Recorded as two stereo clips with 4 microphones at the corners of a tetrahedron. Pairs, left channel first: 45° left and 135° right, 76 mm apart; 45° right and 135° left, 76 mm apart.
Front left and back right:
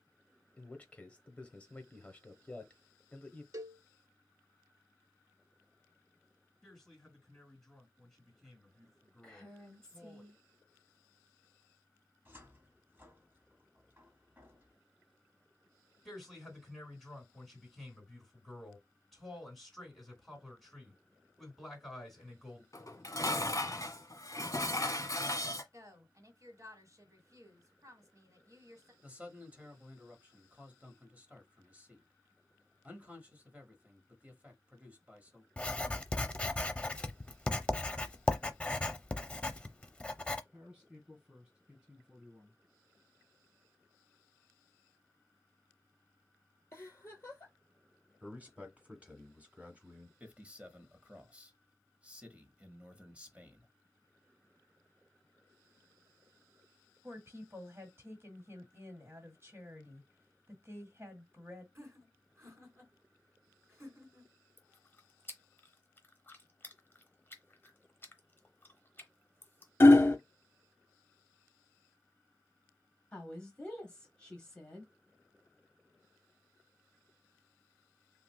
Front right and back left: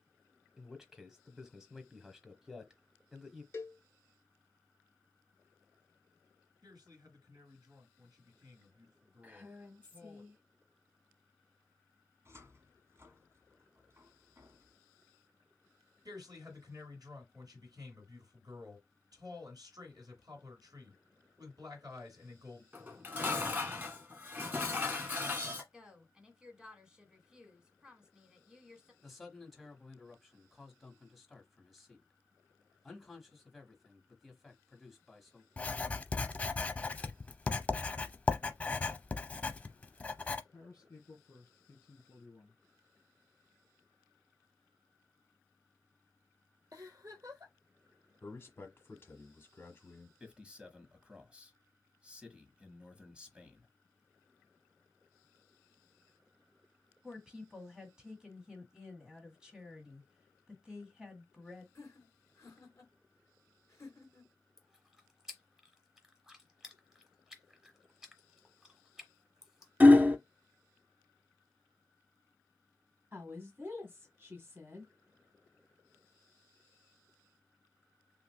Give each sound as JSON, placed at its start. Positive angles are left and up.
{"t": 0.6, "sound": "a man speaking", "azimuth_deg": 70, "distance_m": 0.9}
{"t": 3.5, "sound": "a cowbell", "azimuth_deg": -95, "distance_m": 0.6}
{"t": 6.6, "sound": "a man speaking", "azimuth_deg": 130, "distance_m": 3.0}
{"t": 9.2, "sound": "a woman speaking", "azimuth_deg": 110, "distance_m": 1.0}
{"t": 12.2, "sound": "a cupboard door", "azimuth_deg": 170, "distance_m": 1.2}
{"t": 16.1, "sound": "a man speaking", "azimuth_deg": 125, "distance_m": 3.0}
{"t": 22.7, "sound": "dishes clattering", "azimuth_deg": 80, "distance_m": 1.3}
{"t": 25.7, "sound": "a woman speaking", "azimuth_deg": -150, "distance_m": 1.5}
{"t": 29.0, "sound": "a man speaking", "azimuth_deg": -135, "distance_m": 1.2}
{"t": 35.6, "sound": "writing", "azimuth_deg": -5, "distance_m": 0.5}
{"t": 40.5, "sound": "a man speaking", "azimuth_deg": -60, "distance_m": 2.5}
{"t": 46.7, "sound": "a giggle", "azimuth_deg": 100, "distance_m": 1.5}
{"t": 48.2, "sound": "a man speaking", "azimuth_deg": -75, "distance_m": 1.2}
{"t": 50.2, "sound": "a man speaking", "azimuth_deg": -175, "distance_m": 1.1}
{"t": 57.0, "sound": "a woman speaking", "azimuth_deg": -150, "distance_m": 1.9}
{"t": 61.8, "sound": "laughter", "azimuth_deg": -90, "distance_m": 3.0}
{"t": 64.6, "sound": "chewing", "azimuth_deg": 65, "distance_m": 1.0}
{"t": 69.8, "sound": "hammering", "azimuth_deg": 85, "distance_m": 0.6}
{"t": 73.1, "sound": "a woman speaking", "azimuth_deg": 110, "distance_m": 1.2}